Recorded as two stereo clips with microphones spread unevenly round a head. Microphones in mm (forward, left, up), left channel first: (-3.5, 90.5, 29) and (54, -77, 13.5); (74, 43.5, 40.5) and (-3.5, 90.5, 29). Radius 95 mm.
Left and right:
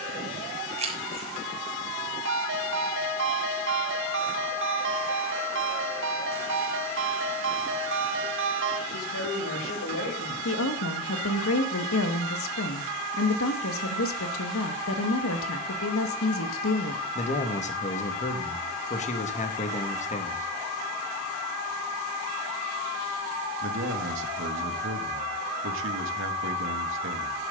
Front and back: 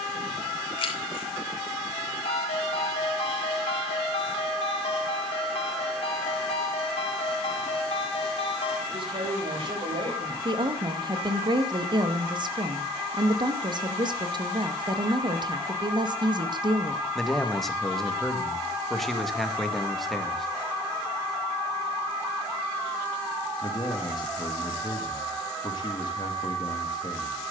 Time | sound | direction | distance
0.8 | keys jangling | 15° right | 3 m
2.2 | a ringtone | 60° right | 1.8 m
8.9 | a man speaking | 120° left | 8.5 m
10.4 | a woman speaking | 115° left | 2 m
17.1 | a man speaking | 60° left | 2.5 m
23.6 | a man speaking | 95° right | 1.7 m